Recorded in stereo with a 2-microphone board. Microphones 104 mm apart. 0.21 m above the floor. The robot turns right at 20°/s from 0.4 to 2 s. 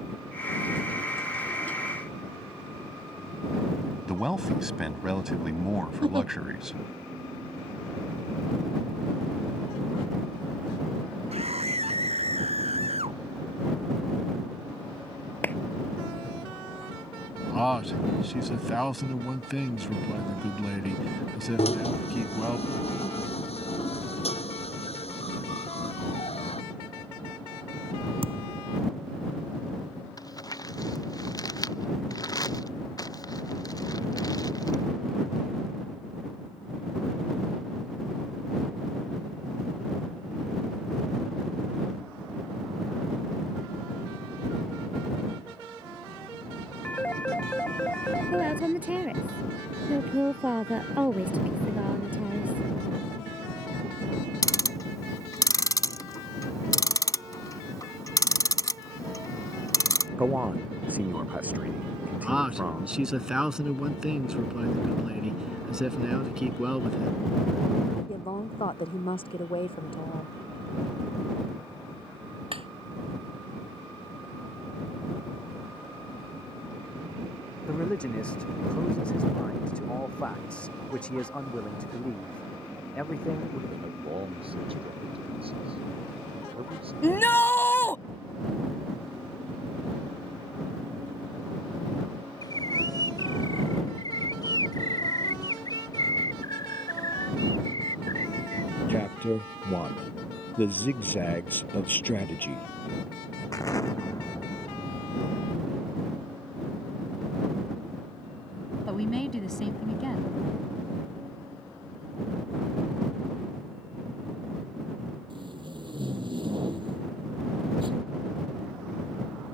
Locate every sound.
4.0 s a man speaking: 5° right (ahead or behind)
6.0 s a giggle: 50° right (ahead or behind)
11.3 s a scream: 80° right
15.4 s a clap: 15° left (ahead or behind)
17.5 s a man speaking: centre (ahead or behind)
21.6 s a drill: 75° left (ahead or behind)
28.2 s a thud: 60° right (ahead or behind)
30.2 s crumpling: 35° left (ahead or behind)
46.8 s a phone ringing: 15° left (ahead or behind)
48.3 s a woman speaking: 15° right (ahead or behind)
54.4 s ticking: 35° left (ahead or behind)
60.2 s a man speaking: 15° right (ahead or behind)
62.2 s a man speaking: 5° right (ahead or behind)
68.1 s a woman speaking: 60° left (ahead or behind)
72.5 s tapping: 60° right (ahead or behind)
77.7 s a man speaking: 10° left (ahead or behind)
83.7 s a man speaking: 60° right (ahead or behind)
87.0 s a shout: 20° left (ahead or behind)
92.4 s a bird: 40° left (ahead or behind)
98.9 s a man speaking: 20° left (ahead or behind)
103.5 s an explosion: 35° left (ahead or behind)
108.9 s a woman speaking: 5° left (ahead or behind)
115.3 s tape being pulled: 50° right (ahead or behind)